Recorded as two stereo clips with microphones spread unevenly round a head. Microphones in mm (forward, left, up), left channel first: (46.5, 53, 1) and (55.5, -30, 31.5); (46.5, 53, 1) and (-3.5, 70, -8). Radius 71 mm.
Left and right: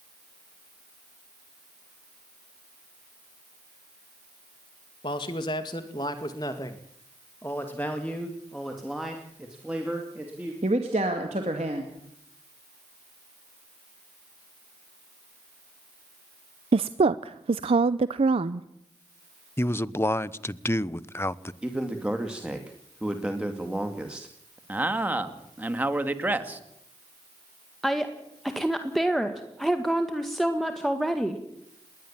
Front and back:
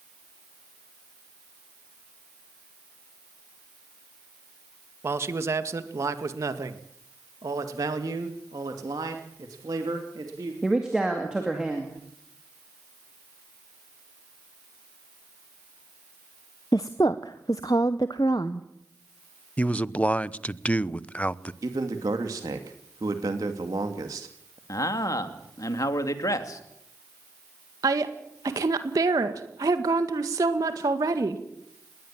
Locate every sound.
5.0 s a man speaking: 130° left, 2 m; by 10.5 s 165° right, 3 m
10.6 s a man speaking: 115° right, 2 m
16.7 s a woman speaking: 70° right, 0.6 m
19.6 s a man speaking: 45° left, 0.9 m
21.6 s a man speaking: 170° right, 2.5 m
24.7 s a man speaking: 15° right, 2.5 m
27.8 s a woman speaking: straight behind, 1.8 m